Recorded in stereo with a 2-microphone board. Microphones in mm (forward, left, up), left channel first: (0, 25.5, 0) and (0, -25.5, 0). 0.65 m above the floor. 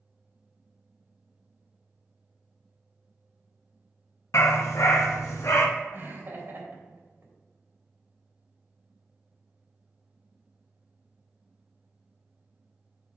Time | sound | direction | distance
4.3 | a dog barking | 80° left | 1.7 m
5.9 | laughter | 45° right (ahead or behind) | 3.5 m